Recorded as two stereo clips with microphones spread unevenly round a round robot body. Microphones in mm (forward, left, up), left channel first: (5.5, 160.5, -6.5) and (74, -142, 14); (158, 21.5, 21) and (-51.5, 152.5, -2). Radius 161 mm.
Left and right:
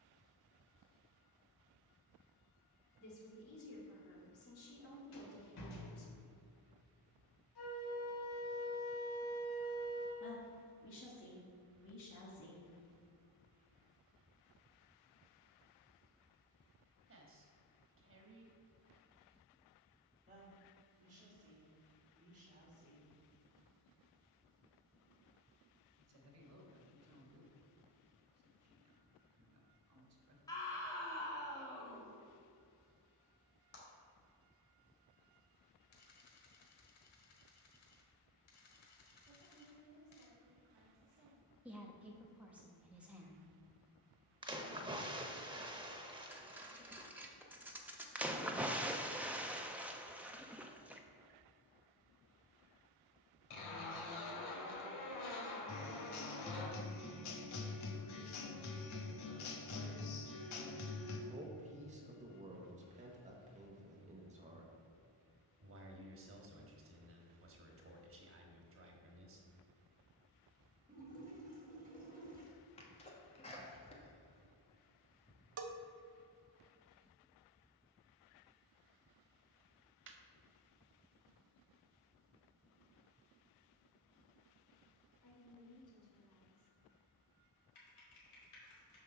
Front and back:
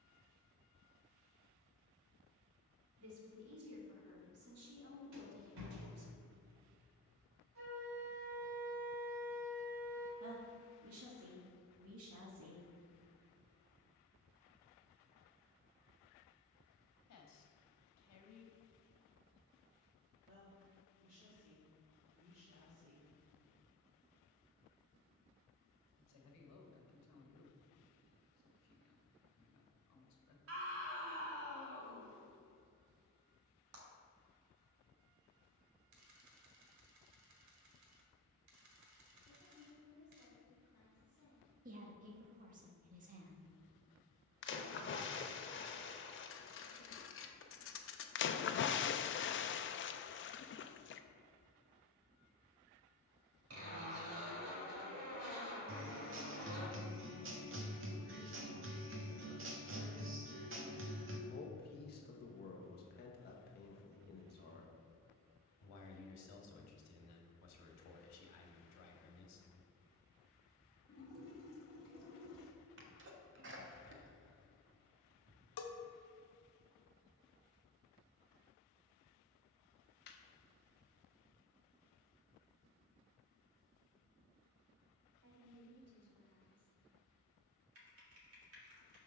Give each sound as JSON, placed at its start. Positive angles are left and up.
{"t": 3.0, "sound": "a woman speaking", "azimuth_deg": 150, "distance_m": 2.0}
{"t": 5.1, "sound": "a rattle", "azimuth_deg": 145, "distance_m": 1.4}
{"t": 7.5, "sound": "a flute", "azimuth_deg": 130, "distance_m": 2.5}
{"t": 10.2, "sound": "a woman speaking", "azimuth_deg": 150, "distance_m": 1.2}
{"t": 17.1, "sound": "a woman speaking", "azimuth_deg": -30, "distance_m": 1.4}
{"t": 20.3, "sound": "a woman speaking", "azimuth_deg": -145, "distance_m": 2.0}
{"t": 26.0, "sound": "a man speaking", "azimuth_deg": -35, "distance_m": 1.4}
{"t": 30.5, "sound": "a scream", "azimuth_deg": 180, "distance_m": 1.8}
{"t": 33.7, "sound": "a clap", "azimuth_deg": 160, "distance_m": 2.0}
{"t": 35.9, "sound": "a camera shutter", "azimuth_deg": 150, "distance_m": 1.2}
{"t": 39.3, "sound": "a woman speaking", "azimuth_deg": -90, "distance_m": 1.8}
{"t": 41.6, "sound": "a woman speaking", "azimuth_deg": -165, "distance_m": 0.7}
{"t": 44.4, "sound": "a splash", "azimuth_deg": -5, "distance_m": 0.7}
{"t": 46.3, "sound": "cutlery clinking", "azimuth_deg": 10, "distance_m": 0.8}
{"t": 48.1, "sound": "a splash", "azimuth_deg": 10, "distance_m": 0.5}
{"t": 53.5, "sound": "a zipper", "azimuth_deg": 125, "distance_m": 2.5}
{"t": 55.7, "sound": "a guitar", "azimuth_deg": 125, "distance_m": 1.1}
{"t": 61.3, "sound": "a man speaking", "azimuth_deg": -20, "distance_m": 0.9}
{"t": 65.6, "sound": "a man speaking", "azimuth_deg": -30, "distance_m": 1.4}
{"t": 70.9, "sound": "a splash", "azimuth_deg": -15, "distance_m": 1.6}
{"t": 72.8, "sound": "a sneeze", "azimuth_deg": 170, "distance_m": 1.1}
{"t": 75.6, "sound": "a bell", "azimuth_deg": -55, "distance_m": 0.8}
{"t": 80.1, "sound": "laughter", "azimuth_deg": -55, "distance_m": 0.8}
{"t": 85.2, "sound": "a woman speaking", "azimuth_deg": 125, "distance_m": 2.5}
{"t": 87.8, "sound": "typing on a keyboard", "azimuth_deg": 130, "distance_m": 2.5}